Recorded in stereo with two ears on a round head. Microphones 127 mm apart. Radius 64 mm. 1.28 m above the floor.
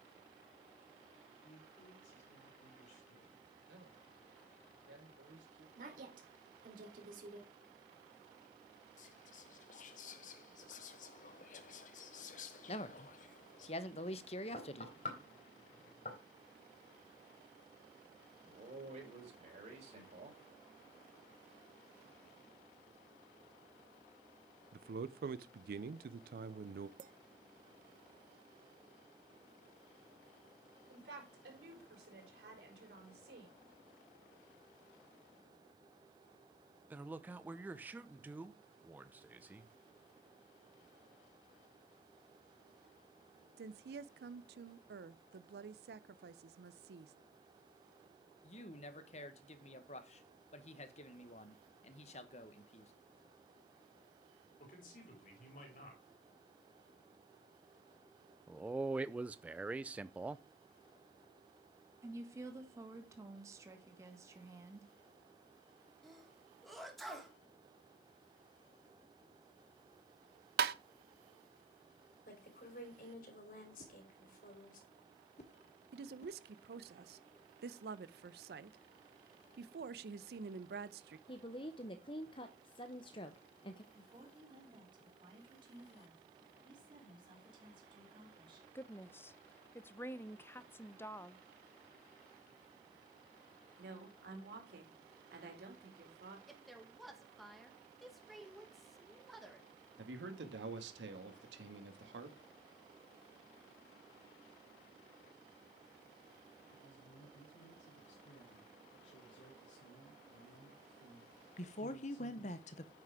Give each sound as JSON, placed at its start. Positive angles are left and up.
{"t": 1.4, "sound": "a man speaking", "side_deg": 50, "distance_m": 4.0}
{"t": 3.7, "sound": "a man speaking", "side_deg": -85, "distance_m": 4.5}
{"t": 5.8, "sound": "a woman speaking", "side_deg": -55, "distance_m": 4.0}
{"t": 9.0, "sound": "whispering", "side_deg": 55, "distance_m": 0.6}
{"t": 12.7, "sound": "a man speaking", "side_deg": 40, "distance_m": 0.9}
{"t": 14.5, "sound": "knocking", "side_deg": 45, "distance_m": 3.5}
{"t": 18.4, "sound": "a man speaking", "side_deg": -45, "distance_m": 5.0}
{"t": 24.7, "sound": "a man speaking", "side_deg": -65, "distance_m": 0.6}
{"t": 27.0, "sound": "a clink", "side_deg": -55, "distance_m": 0.5}
{"t": 30.9, "sound": "a woman speaking", "side_deg": -80, "distance_m": 5.0}
{"t": 36.9, "sound": "a man speaking", "side_deg": -10, "distance_m": 0.8}
{"t": 43.6, "sound": "a woman speaking", "side_deg": -75, "distance_m": 0.6}
{"t": 48.4, "sound": "a man speaking", "side_deg": 45, "distance_m": 1.0}
{"t": 54.6, "sound": "a man speaking", "side_deg": 55, "distance_m": 4.5}
{"t": 58.5, "sound": "a man speaking", "side_deg": -10, "distance_m": 0.5}
{"t": 62.0, "sound": "a woman speaking", "side_deg": -20, "distance_m": 1.8}
{"t": 66.0, "sound": "a sneeze", "side_deg": 0, "distance_m": 2.5}
{"t": 70.6, "sound": "tapping", "side_deg": -65, "distance_m": 0.7}
{"t": 72.3, "sound": "a woman speaking", "side_deg": 60, "distance_m": 5.0}
{"t": 73.8, "sound": "a whoosh", "side_deg": 45, "distance_m": 1.1}
{"t": 75.9, "sound": "a woman speaking", "side_deg": -75, "distance_m": 0.7}
{"t": 81.3, "sound": "a woman speaking", "side_deg": 35, "distance_m": 0.7}
{"t": 83.9, "sound": "a woman speaking", "side_deg": -30, "distance_m": 3.5}
{"t": 88.8, "sound": "a woman speaking", "side_deg": 15, "distance_m": 0.6}
{"t": 93.8, "sound": "a woman speaking", "side_deg": -75, "distance_m": 3.5}
{"t": 96.5, "sound": "a woman speaking", "side_deg": 0, "distance_m": 1.9}
{"t": 100.0, "sound": "a man speaking", "side_deg": -85, "distance_m": 1.8}
{"t": 106.7, "sound": "a man speaking", "side_deg": 90, "distance_m": 3.0}
{"t": 111.6, "sound": "a woman speaking", "side_deg": 50, "distance_m": 0.6}